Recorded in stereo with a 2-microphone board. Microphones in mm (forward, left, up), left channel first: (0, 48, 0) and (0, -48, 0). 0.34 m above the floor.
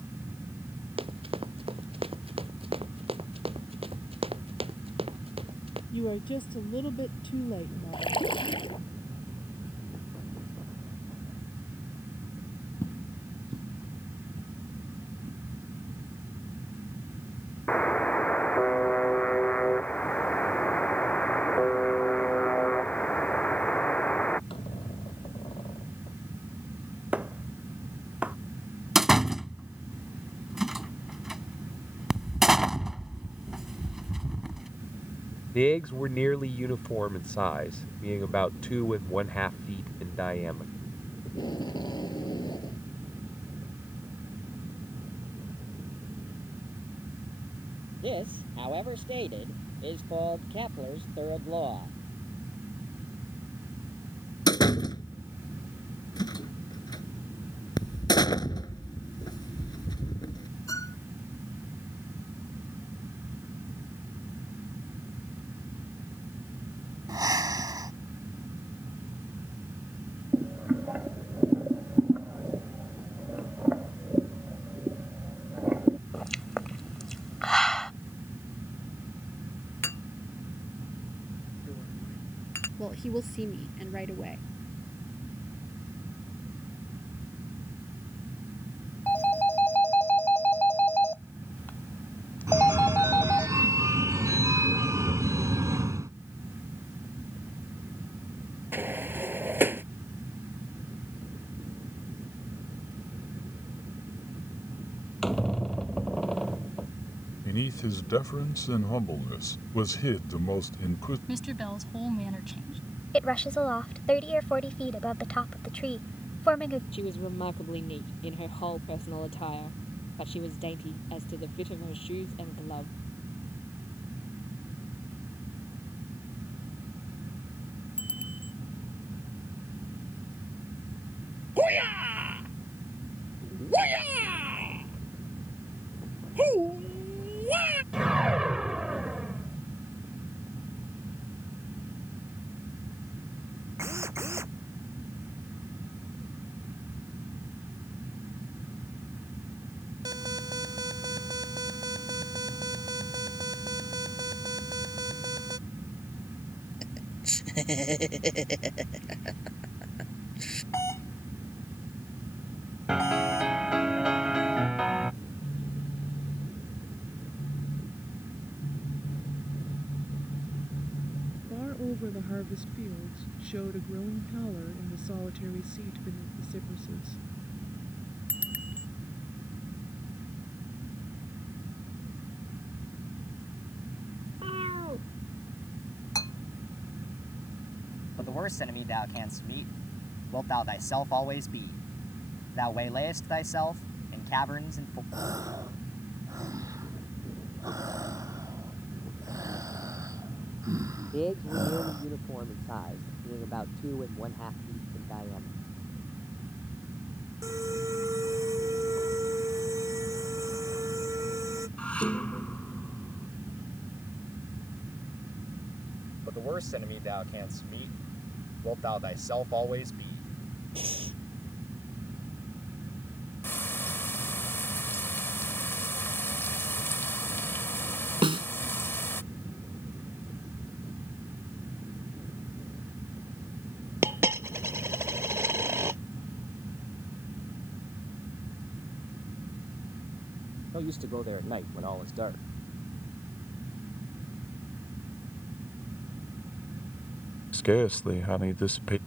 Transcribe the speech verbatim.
You are just a little bit too late, Mother. The eggs were nearly uniform in size, being about two and one half feet in diameter. This, however stated, is called Kepler's third law. Well, he will see me, and right away. Beneath his deference and humbleness was hid the most inquisitive. Mister Bell's whole manner changed. It rushes aloft, thirty or forty feet above the top of the tree, forming a... She was remarkably neat in her whole personal attire, but she was dainty as to the fit of her shoes and gloves. Hoo-yah! Hoo-yah! Hoo! Far over the harvest fields showed a growing pallor in the solitary seat beneath the cypresses. The worst enemy thou canst meet, wilt thou thyself always be. Thou waylayest thyself in caverns and fo- The eggs were nearly uniform in size, being about two and one half feet in diameter. But the worst enemy thou canst meet, wilt thou thyself always be. I used to go there at night when all is dark. Scarcely had he dissipated.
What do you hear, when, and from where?
1.0 s running footsteps: 80° right; by 5.8 s 85° right
5.9 s a woman speaking: 60° left (ahead or behind)
7.9 s a splash: 60° left (ahead or behind)
12.8 s footsteps: 30° left (ahead or behind); by 15.5 s 80° right
17.7 s a buzzer: 15° left (ahead or behind)
24.5 s a squeak: 65° left (ahead or behind)
27.1 s a clap: 15° right (ahead or behind)
28.9 s a door slam: 5° right (ahead or behind)
35.5 s a man speaking: 15° left (ahead or behind)
41.2 s tape being pulled: 50° left (ahead or behind)
48.0 s a man speaking: 60° right (ahead or behind)
54.5 s a door slam: 45° left (ahead or behind)
60.7 s a violin: 35° left (ahead or behind)
67.1 s breathing: 45° right (ahead or behind)
70.3 s boiling: 15° right (ahead or behind)
76.1 s a pop: 5° left (ahead or behind)
79.8 s a clink: 30° left (ahead or behind)
82.8 s a woman speaking: centre (ahead or behind)
89.1 s a phone ringing: 20° left (ahead or behind)
92.5 s a phone ringing: 35° right (ahead or behind)
98.7 s a sliding door: 25° right (ahead or behind)
105.2 s a squeak: centre (ahead or behind)
107.5 s a man speaking: 40° left (ahead or behind)
111.3 s a woman speaking: 5° right (ahead or behind)
113.1 s a woman speaking: 10° left (ahead or behind)
116.9 s a woman speaking: 85° left
128.0 s a bicycle bell: 65° left (ahead or behind)
131.6 s a shout: 20° right (ahead or behind)
137.9 s a whoosh: 5° right (ahead or behind)
143.8 s a drill: 30° right (ahead or behind)
150.1 s an alarm: 45° right (ahead or behind)
156.8 s laughter: 5° left (ahead or behind)
160.7 s a doorbell: 30° left (ahead or behind)
162.9 s a piano: 10° right (ahead or behind)
165.2 s a phone buzzing: 60° left (ahead or behind)
171.5 s a woman speaking: 10° right (ahead or behind)
178.3 s a bicycle bell: 15° right (ahead or behind)
184.3 s a cat meowing: 75° right (ahead or behind)
186.2 s a clink: 40° left (ahead or behind)
188.2 s a man speaking: 35° left (ahead or behind)
195.1 s a gasp: 35° right (ahead or behind)
201.1 s a man speaking: 5° left (ahead or behind)
207.4 s an alarm: 35° right (ahead or behind)
211.8 s dishes clattering: 15° left (ahead or behind)
216.3 s a man speaking: 40° right (ahead or behind)
220.8 s breathing: 75° right (ahead or behind)
223.4 s frying: 25° left (ahead or behind)
228.2 s a snare drum: 65° right (ahead or behind)
234.0 s a dropped coin: 30° right (ahead or behind)
240.7 s a man speaking: 80° right
247.5 s a man speaking: 15° left (ahead or behind)